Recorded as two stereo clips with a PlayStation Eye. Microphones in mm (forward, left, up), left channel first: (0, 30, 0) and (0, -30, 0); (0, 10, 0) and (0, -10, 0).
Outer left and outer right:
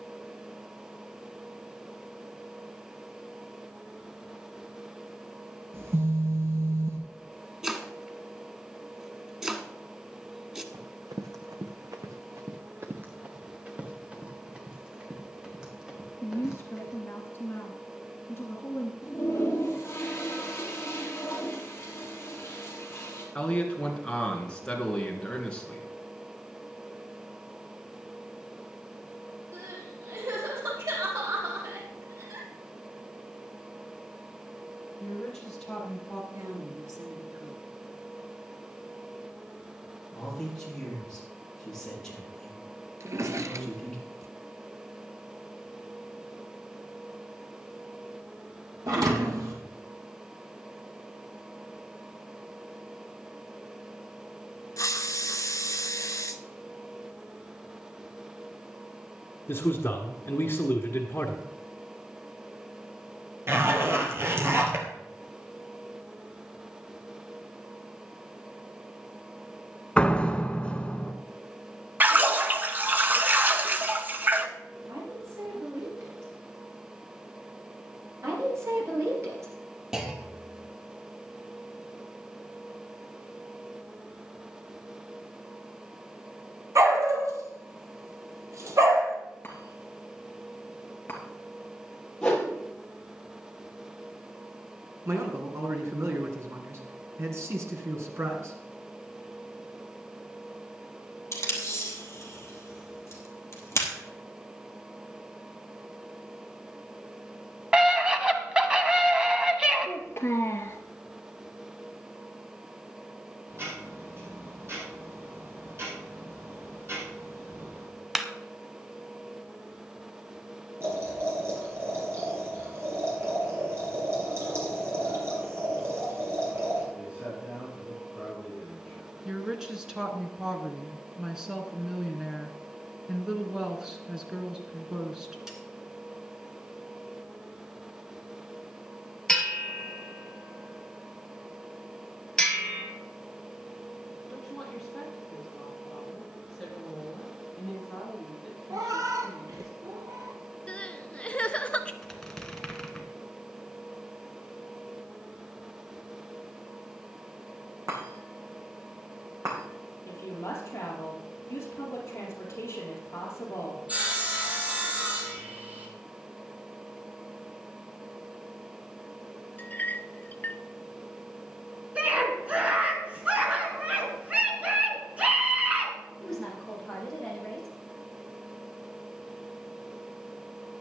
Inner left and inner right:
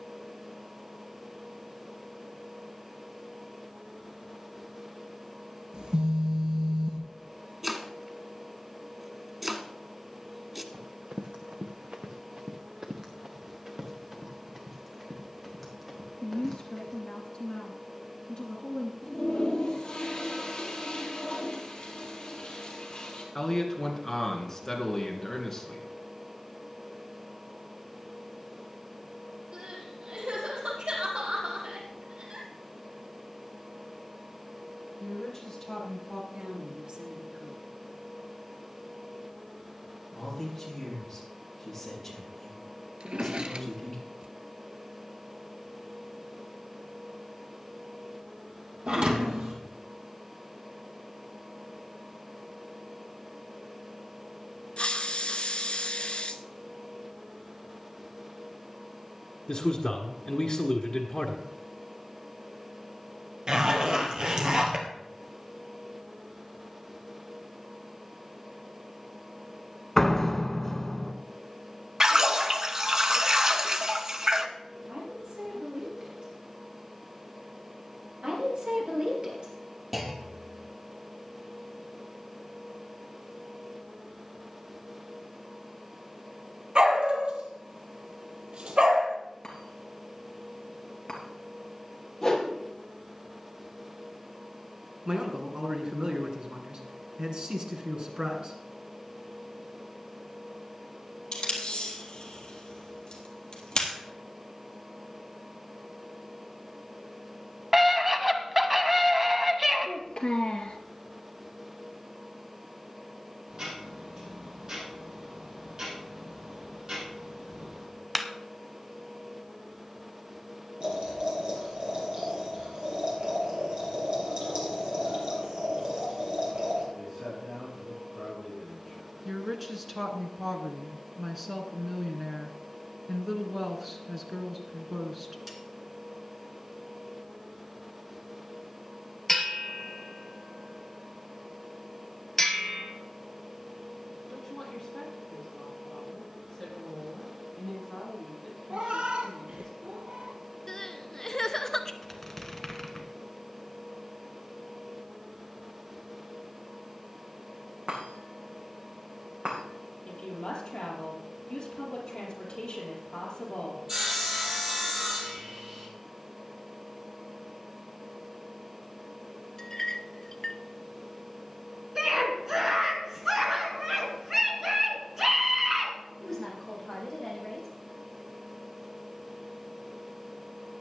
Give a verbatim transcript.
Elliot went on steadily and earnestly. Your riches taught me Paul County in Sandy Creek. All these years, she said gently. Couldn't suppose you think This was done, and we saluted and parted. My uncle, already familiar with these wonders, had ceased to feel surprise. Your riches taught me poverty, myself a millionaire, and little wealths as girls could boast. Don't you want your spectacles, Godfather? Said Romola, in anxiety that he should see his book. If you must travel, use public transportation if possible. He was not cold-hearted at any rate.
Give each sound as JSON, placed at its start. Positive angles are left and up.
{"t": 5.7, "sound": "a phone buzzing", "side_deg": -50, "distance_m": 5.5}
{"t": 7.6, "sound": "chopping", "side_deg": -10, "distance_m": 1.1}
{"t": 10.7, "sound": "running footsteps", "side_deg": -75, "distance_m": 1.2}
{"t": 16.2, "sound": "a woman speaking", "side_deg": 40, "distance_m": 2.5}
{"t": 19.0, "sound": "a toilet flushing", "side_deg": 45, "distance_m": 4.0}
{"t": 23.4, "sound": "a man speaking", "side_deg": 15, "distance_m": 3.0}
{"t": 29.5, "sound": "crying", "side_deg": -70, "distance_m": 5.0}
{"t": 35.0, "sound": "a woman speaking", "side_deg": 10, "distance_m": 5.0}
{"t": 36.3, "sound": "a woman speaking", "side_deg": -60, "distance_m": 3.0}
{"t": 40.1, "sound": "a man speaking", "side_deg": 10, "distance_m": 5.5}
{"t": 43.0, "sound": "a drawer", "side_deg": -55, "distance_m": 0.9}
{"t": 48.9, "sound": "a thud", "side_deg": -80, "distance_m": 3.5}
{"t": 54.8, "sound": "a hiss", "side_deg": 70, "distance_m": 0.8}
{"t": 59.5, "sound": "a man speaking", "side_deg": 40, "distance_m": 1.3}
{"t": 63.5, "sound": "a zipper", "side_deg": -45, "distance_m": 1.8}
{"t": 70.0, "sound": "a door slam", "side_deg": 20, "distance_m": 1.1}
{"t": 72.0, "sound": "a splash", "side_deg": -30, "distance_m": 0.8}
{"t": 74.9, "sound": "a woman speaking", "side_deg": -60, "distance_m": 4.5}
{"t": 78.2, "sound": "a woman speaking", "side_deg": -55, "distance_m": 5.0}
{"t": 79.9, "sound": "a clunk", "side_deg": -10, "distance_m": 1.3}
{"t": 86.8, "sound": "a dog barking", "side_deg": -60, "distance_m": 2.0}
{"t": 89.4, "sound": "a chime", "side_deg": 35, "distance_m": 3.0}
{"t": 92.2, "sound": "a whoosh", "side_deg": 15, "distance_m": 4.5}
{"t": 95.0, "sound": "a man speaking", "side_deg": -50, "distance_m": 2.5}
{"t": 101.3, "sound": "tape being pulled", "side_deg": 50, "distance_m": 3.5}
{"t": 107.7, "sound": "a scream", "side_deg": -15, "distance_m": 1.2}
{"t": 109.8, "sound": "a child speaking", "side_deg": 45, "distance_m": 1.8}
{"t": 113.5, "sound": "ticking", "side_deg": -45, "distance_m": 6.5}
{"t": 118.2, "sound": "a clap", "side_deg": -5, "distance_m": 0.9}
{"t": 120.8, "sound": "boiling", "side_deg": -50, "distance_m": 4.5}
{"t": 127.0, "sound": "a man speaking", "side_deg": -15, "distance_m": 6.5}
{"t": 129.2, "sound": "a woman speaking", "side_deg": -10, "distance_m": 1.8}
{"t": 135.5, "sound": "a snare drum", "side_deg": -10, "distance_m": 2.0}
{"t": 139.3, "sound": "a bell", "side_deg": 10, "distance_m": 3.0}
{"t": 144.3, "sound": "a woman speaking", "side_deg": 5, "distance_m": 6.5}
{"t": 148.7, "sound": "a cat meowing", "side_deg": -75, "distance_m": 1.2}
{"t": 150.7, "sound": "crying", "side_deg": 20, "distance_m": 0.7}
{"t": 152.0, "sound": "a squeak", "side_deg": 10, "distance_m": 1.5}
{"t": 157.9, "sound": "a chime", "side_deg": -75, "distance_m": 5.0}
{"t": 160.1, "sound": "a woman speaking", "side_deg": 45, "distance_m": 5.5}
{"t": 163.9, "sound": "sawing", "side_deg": -25, "distance_m": 4.0}
{"t": 169.6, "sound": "a clink", "side_deg": 30, "distance_m": 0.7}
{"t": 171.9, "sound": "a scream", "side_deg": -20, "distance_m": 3.0}
{"t": 176.2, "sound": "a woman speaking", "side_deg": 10, "distance_m": 7.5}